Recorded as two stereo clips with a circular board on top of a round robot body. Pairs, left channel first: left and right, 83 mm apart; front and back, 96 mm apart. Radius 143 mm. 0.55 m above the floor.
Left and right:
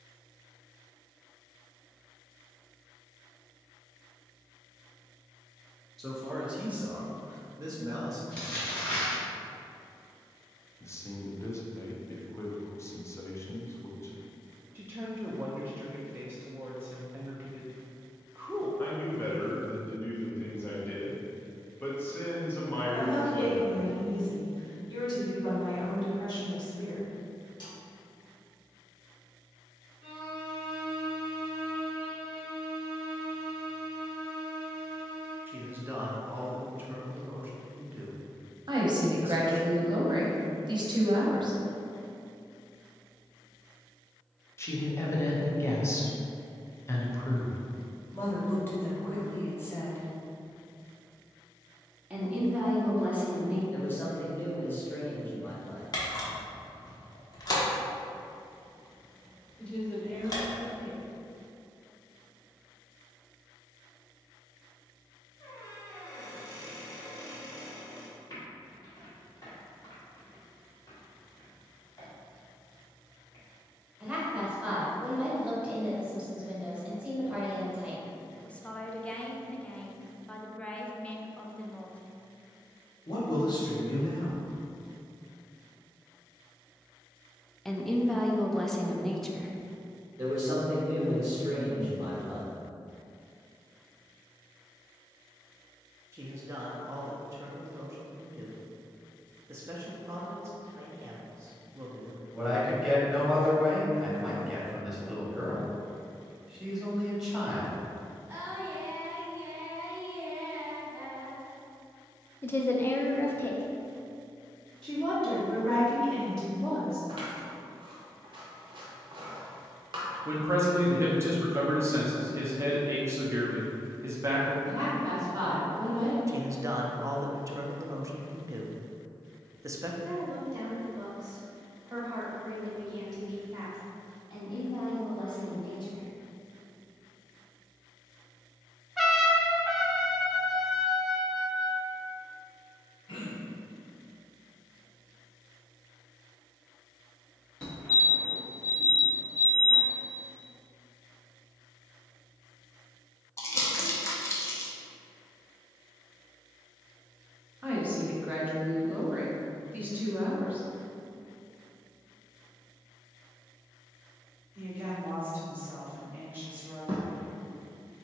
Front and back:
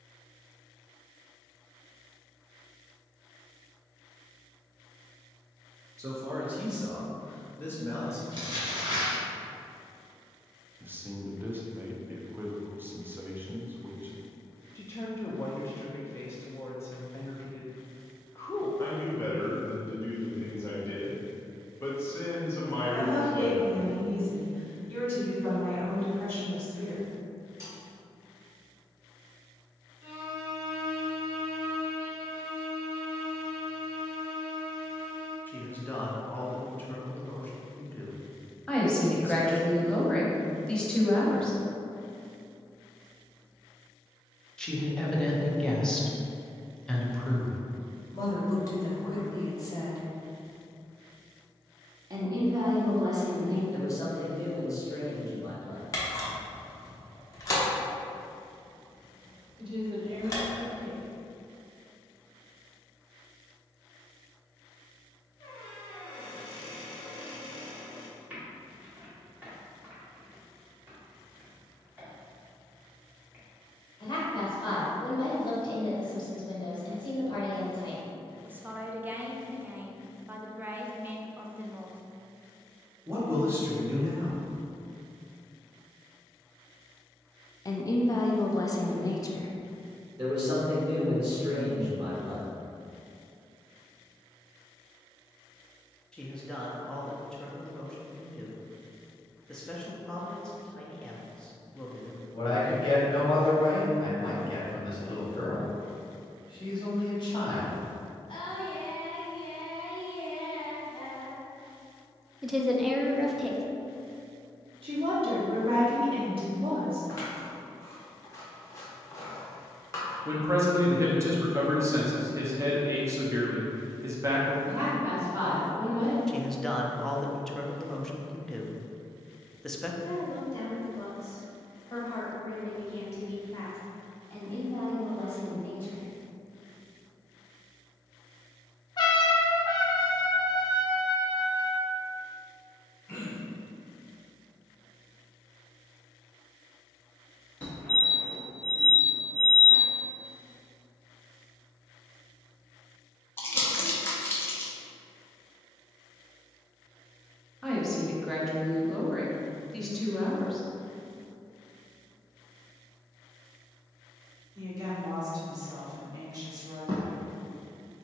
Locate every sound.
6.0 s a man speaking: straight behind, 0.9 m; by 8.2 s 50° right, 1.2 m
8.3 s crumpling: 160° left, 2.0 m
10.8 s a man speaking: 125° left, 0.7 m
14.8 s a woman speaking: 40° right, 0.7 m
18.8 s a man speaking: 45° left, 0.9 m
22.9 s a woman speaking: 65° left, 1.9 m
27.6 s a snare drum: 120° left, 1.4 m
30.0 s a violin: 115° left, 1.3 m
35.5 s a man speaking: 50° right, 1.0 m
38.7 s a woman speaking: 80° right, 1.0 m
44.6 s a woman speaking: 75° left, 0.9 m
48.1 s a woman speaking: 35° left, 1.4 m
52.1 s a woman speaking: 155° right, 1.2 m
53.7 s a man speaking: 35° left, 1.4 m
55.9 s a camera shutter: 50° left, 1.0 m
59.6 s a woman speaking: 165° left, 1.4 m
65.4 s a squeak: 45° left, 0.8 m
68.3 s typing on a keyboard: 110° left, 1.7 m
74.0 s a woman speaking: 15° right, 1.5 m
78.4 s a woman speaking: 145° left, 0.7 m
83.1 s a man speaking: 120° left, 1.3 m
87.7 s a woman speaking: 5° left, 0.7 m
90.2 s a man speaking: 140° right, 1.4 m
96.1 s a man speaking: 80° right, 0.7 m
102.3 s a man speaking: 10° right, 1.5 m
108.3 s singing: 30° right, 1.4 m
112.4 s a woman speaking: 95° left, 0.7 m
114.8 s a woman speaking: 170° left, 1.1 m
117.1 s scissors: 60° right, 0.7 m
120.2 s a man speaking: 135° right, 0.8 m
124.7 s a woman speaking: 125° right, 1.9 m
126.3 s a man speaking: 85° right, 0.7 m
130.0 s a woman speaking: 40° right, 1.2 m
134.3 s a woman speaking: 65° left, 1.7 m
139.0 s a trumpet: straight ahead, 0.7 m
143.1 s throat clearing: 70° left, 1.8 m
147.6 s a fire alarm: 35° left, 1.6 m
153.4 s crumpling: 55° left, 0.9 m
157.6 s a woman speaking: 85° right, 1.0 m
164.6 s a woman speaking: 150° right, 1.6 m
166.9 s a thud: 135° right, 0.5 m